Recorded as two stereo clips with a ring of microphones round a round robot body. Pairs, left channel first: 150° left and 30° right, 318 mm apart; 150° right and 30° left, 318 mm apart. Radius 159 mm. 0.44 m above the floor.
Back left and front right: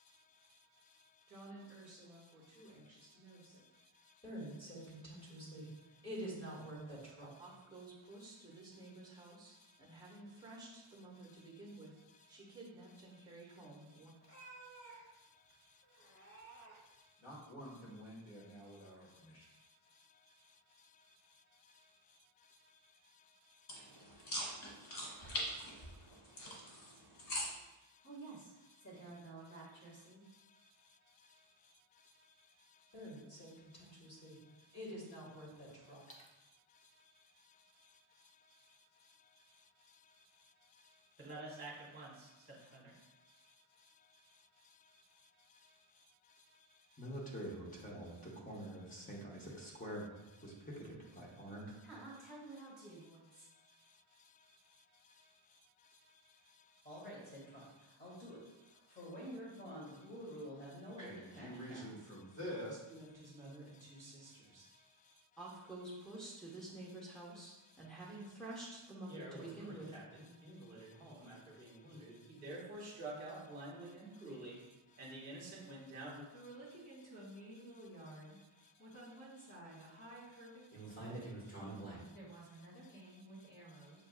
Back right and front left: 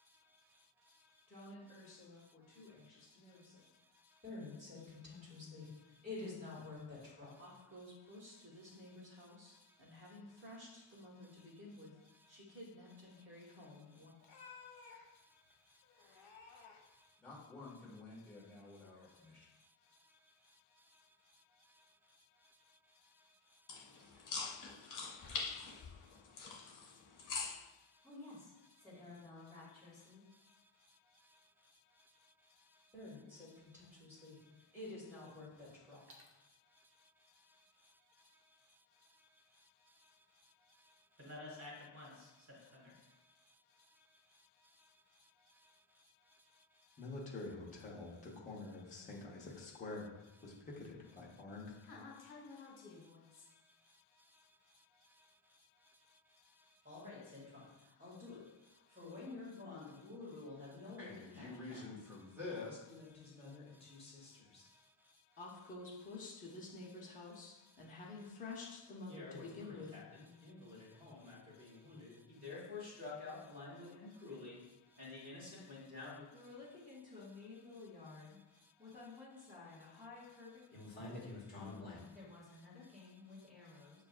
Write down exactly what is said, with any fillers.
John and Ursula were too anxious to notice it. Third said contemptuously, "It is not worth the trouble." Off goes Puss to this neighbor's house, and having thrashed the mother to begin with, she kidnapped and carried home one. Not one can land there now without our permission. Oh yes, said Annabelle rapturously. Third said contemptuously, "It is not worth the trouble." "But let us act at once," said Thunder. Military Hotel at the corner of Saint Isaac's Square was picketed by armed. I'll tell you what I'll do, boys. All right, said Trump. I'll do it. For when you're gone, the Boolooroo will have no way to catch you. Reason from this, he left his mother and two sisters. Off goes Puss to this neighbor's house, and having thrashed the mother to begin with, captain invalided home after being wounded, he therefore struck out blindly and cruelly, and the innocent went down. We were looking into a mean little yard, with on one side a high curved. You will find that you have drawn a blank. There was another game with arrows.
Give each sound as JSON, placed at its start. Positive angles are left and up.
{"t": 1.3, "sound": "a woman speaking", "azimuth_deg": -90, "distance_m": 1.4}
{"t": 4.2, "sound": "a woman speaking", "azimuth_deg": 85, "distance_m": 1.6}
{"t": 7.4, "sound": "a woman speaking", "azimuth_deg": 40, "distance_m": 1.0}
{"t": 14.2, "sound": "a cat meowing", "azimuth_deg": -155, "distance_m": 1.0}
{"t": 17.2, "sound": "a man speaking", "azimuth_deg": 130, "distance_m": 1.4}
{"t": 23.7, "sound": "chewing", "azimuth_deg": 175, "distance_m": 1.3}
{"t": 28.0, "sound": "a woman speaking", "azimuth_deg": 135, "distance_m": 1.9}
{"t": 32.9, "sound": "a woman speaking", "azimuth_deg": 115, "distance_m": 1.7}
{"t": 36.1, "sound": "a splash", "azimuth_deg": 80, "distance_m": 0.5}
{"t": 41.2, "sound": "a man speaking", "azimuth_deg": 15, "distance_m": 1.3}
{"t": 47.0, "sound": "a man speaking", "azimuth_deg": 180, "distance_m": 0.8}
{"t": 51.8, "sound": "a woman speaking", "azimuth_deg": -115, "distance_m": 1.2}
{"t": 56.9, "sound": "a woman speaking", "azimuth_deg": 95, "distance_m": 1.5}
{"t": 61.0, "sound": "a man speaking", "azimuth_deg": 105, "distance_m": 1.2}
{"t": 62.9, "sound": "a woman speaking", "azimuth_deg": -100, "distance_m": 1.2}
{"t": 65.4, "sound": "a woman speaking", "azimuth_deg": -125, "distance_m": 0.7}
{"t": 69.1, "sound": "a man speaking", "azimuth_deg": 80, "distance_m": 1.3}
{"t": 72.3, "sound": "a man speaking", "azimuth_deg": 5, "distance_m": 1.3}
{"t": 76.3, "sound": "a woman speaking", "azimuth_deg": 100, "distance_m": 2.0}
{"t": 80.7, "sound": "a man speaking", "azimuth_deg": -175, "distance_m": 1.5}
{"t": 82.1, "sound": "a woman speaking", "azimuth_deg": 120, "distance_m": 1.5}